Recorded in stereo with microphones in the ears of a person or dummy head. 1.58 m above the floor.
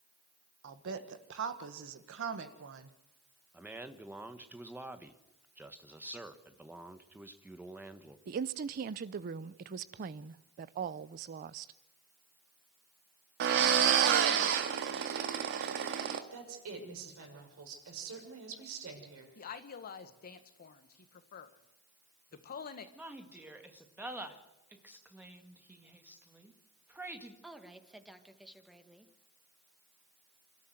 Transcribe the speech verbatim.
I'll bet that Papa's is a comic one. A man belonged to his lobby, just as a serf had belonged to his feudal landlord. The instant he entered the room, it was plain that all was lost. That's it, Missus Van Ruffles. As certainly as we stand here. The idealized dance forms he preferred. The Polonic... My dear Isabella, exclaimed he hastily. Pray do... All right, said Doctor Fisher bravely.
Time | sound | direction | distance
0.6 | a woman speaking | 70° right (ahead or behind) | 1.7 m
3.5 | a man speaking | 10° right (ahead or behind) | 1.4 m
8.3 | a woman speaking | 35° right (ahead or behind) | 0.6 m
13.4 | a drill | 50° right (ahead or behind) | 1.4 m
16.3 | a woman speaking | 80° right | 5.5 m
19.4 | a woman speaking | 45° left (ahead or behind) | 1.5 m
22.9 | a woman speaking | 10° right (ahead or behind) | 2 m
27.4 | a woman speaking | 5° right (ahead or behind) | 1.8 m